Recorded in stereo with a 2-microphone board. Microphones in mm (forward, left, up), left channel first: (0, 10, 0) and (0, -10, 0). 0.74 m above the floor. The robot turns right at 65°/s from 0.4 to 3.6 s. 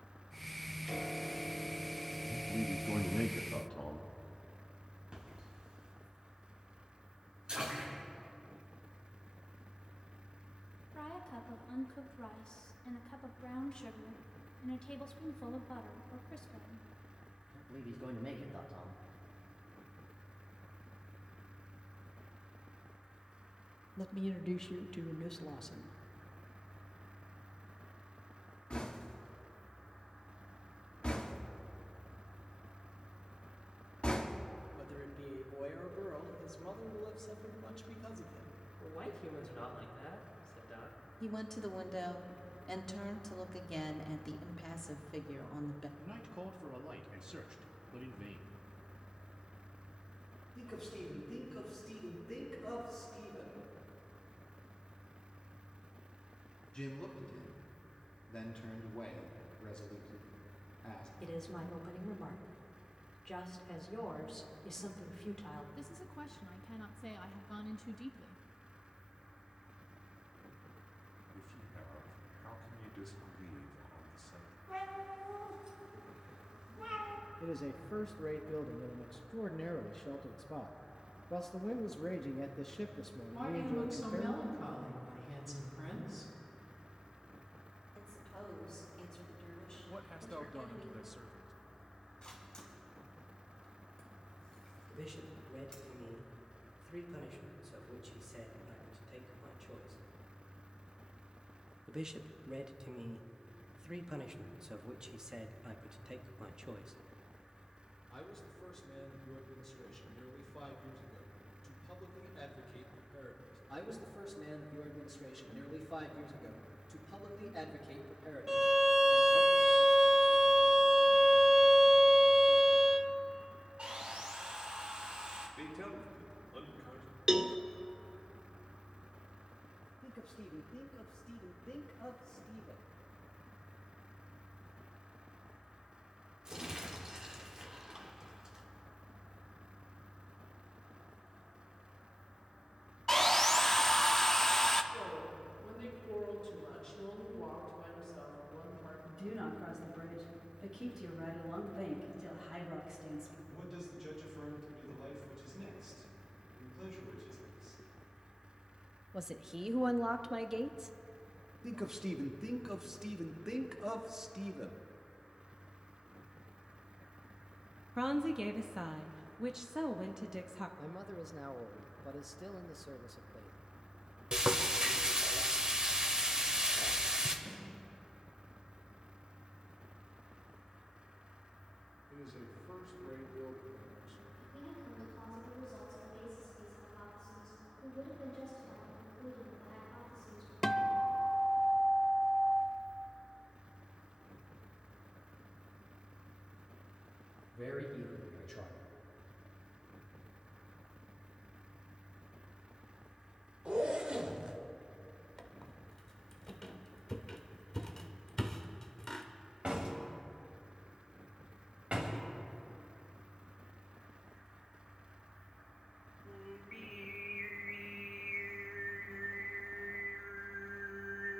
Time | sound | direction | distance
0.9 | a piano | 170° left | 1.2 m
2.2 | a man speaking | 20° left | 1.0 m
5.1 | a splash | 45° right (ahead or behind) | 5 m
10.9 | a woman speaking | 45° left (ahead or behind) | 1.3 m
17.5 | a man speaking | 60° right (ahead or behind) | 1.1 m
24.0 | a man speaking | 20° left (ahead or behind) | 0.7 m
28.7 | knocking | 65° left (ahead or behind) | 1.1 m
34.8 | a man speaking | 20° left (ahead or behind) | 1.4 m
38.8 | a man speaking | 55° left (ahead or behind) | 2 m
41.2 | a woman speaking | 15° left (ahead or behind) | 1.2 m
46.0 | a man speaking | 50° right (ahead or behind) | 1.0 m
50.5 | a man speaking | 5° left (ahead or behind) | 6 m
56.7 | a man speaking | 55° left (ahead or behind) | 1.4 m
61.2 | a woman speaking | 20° left (ahead or behind) | 1.7 m
65.8 | a woman speaking | 10° left (ahead or behind) | 0.6 m
71.3 | a man speaking | 10° left (ahead or behind) | 1.5 m
74.7 | a cat meowing | 45° right (ahead or behind) | 3.5 m
77.4 | a man speaking | 15° left (ahead or behind) | 0.6 m
83.3 | a woman speaking | 5° right (ahead or behind) | 6 m
88.0 | a woman speaking | 40° left (ahead or behind) | 5 m
89.9 | a man speaking | 20° right (ahead or behind) | 0.9 m
92.2 | a camera shutter | 50° left (ahead or behind) | 3.5 m
94.9 | a man speaking | 10° right (ahead or behind) | 3 m
101.9 | a man speaking | 35° right (ahead or behind) | 0.9 m
108.1 | a man speaking | 20° left (ahead or behind) | 2 m
113.7 | a man speaking | 15° right (ahead or behind) | 2 m
118.5 | a violin | 20° right (ahead or behind) | 0.7 m
123.8 | sawing | 75° right (ahead or behind) | 2.5 m
125.6 | a man speaking | 5° left (ahead or behind) | 2.5 m
127.3 | a cowbell | 30° right (ahead or behind) | 0.7 m
130.0 | a man speaking | 55° left (ahead or behind) | 0.9 m
136.4 | crumpling | 35° right (ahead or behind) | 2.0 m
143.1 | sawing | 15° left (ahead or behind) | 0.7 m
144.9 | a woman speaking | 25° left (ahead or behind) | 5.5 m
149.1 | a woman speaking | 25° right (ahead or behind) | 4 m
153.4 | a man speaking | 15° right (ahead or behind) | 5 m
159.1 | a woman speaking | 30° right (ahead or behind) | 0.6 m
161.6 | a man speaking | 25° right (ahead or behind) | 0.8 m
168.0 | a woman speaking | 30° right (ahead or behind) | 0.7 m
170.8 | a man speaking | 15° right (ahead or behind) | 0.5 m
174.3 | frying | 45° right (ahead or behind) | 1.3 m
177.4 | a snare drum | 20° left (ahead or behind) | 6 m
182.1 | a man speaking | 15° right (ahead or behind) | 2.5 m
184.4 | a woman speaking | 15° left (ahead or behind) | 6.5 m
190.6 | a guitar | 25° left (ahead or behind) | 0.6 m
197.5 | a man speaking | 10° left (ahead or behind) | 3.5 m
203.7 | a zipper | 65° right (ahead or behind) | 1.4 m
205.4 | a squeak | 25° left (ahead or behind) | 1.1 m
209.6 | a door slam | 80° right | 3 m
216.2 | singing | 5° right (ahead or behind) | 1.6 m